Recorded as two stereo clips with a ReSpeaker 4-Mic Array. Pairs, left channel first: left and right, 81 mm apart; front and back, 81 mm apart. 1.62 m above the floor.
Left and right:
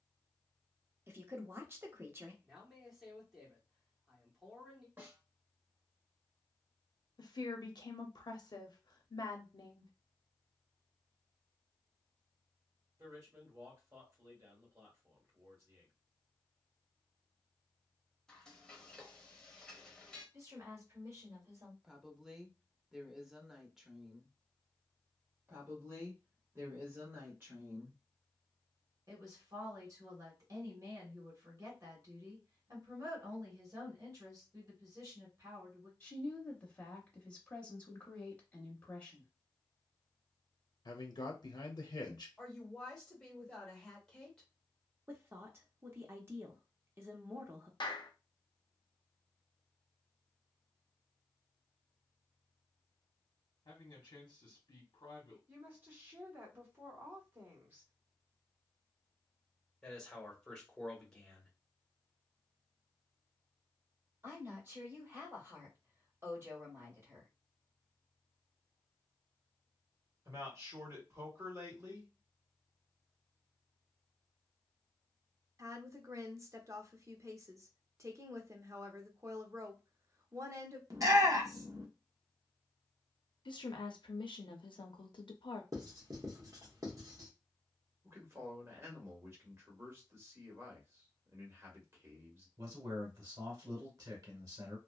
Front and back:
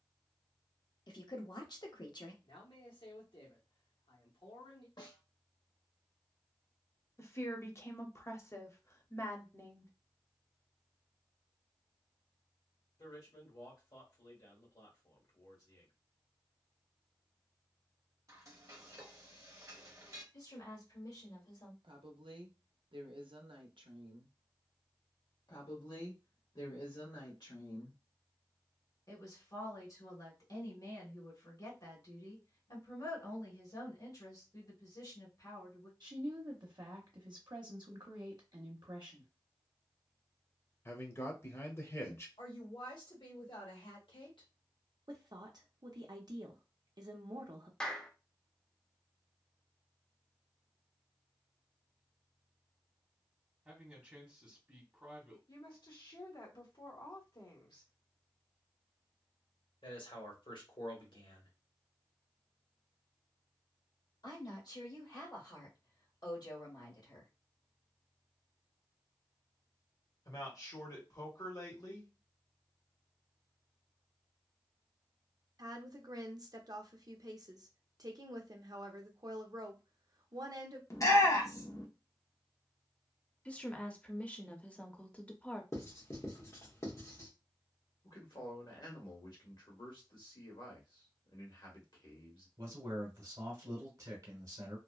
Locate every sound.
1.1 s a woman speaking: 30° right, 0.7 m
2.4 s a man speaking: 5° right, 1.2 m
5.0 s a snare drum: 25° right, 1.2 m
7.2 s a woman speaking: 55° left, 0.7 m
13.0 s a man speaking: 35° right, 1.4 m
18.3 s frying: 165° left, 0.9 m
20.3 s a woman speaking: 35° right, 1.4 m
21.8 s a woman speaking: 175° right, 0.6 m
25.5 s a woman speaking: 30° right, 0.9 m
29.1 s a woman speaking: 45° right, 1.5 m
36.0 s a woman speaking: 160° left, 0.7 m
40.9 s a man speaking: 60° left, 0.7 m
42.4 s a woman speaking: 10° left, 1.4 m
45.1 s a woman speaking: 150° right, 0.6 m
47.8 s a clap: 80° left, 0.5 m
53.6 s a man speaking: 110° left, 0.9 m
55.5 s a woman speaking: 25° right, 1.4 m
59.8 s a man speaking: 10° left, 1.3 m
64.2 s a woman speaking: 35° right, 1.4 m
70.2 s a man speaking: 40° right, 1.6 m
75.6 s a woman speaking: 140° right, 0.6 m
80.9 s a shout: 50° right, 0.9 m
83.5 s a woman speaking: 75° left, 0.6 m
85.7 s writing: 50° right, 0.9 m
88.0 s a man speaking: 30° right, 1.2 m
92.6 s a man speaking: 130° right, 1.0 m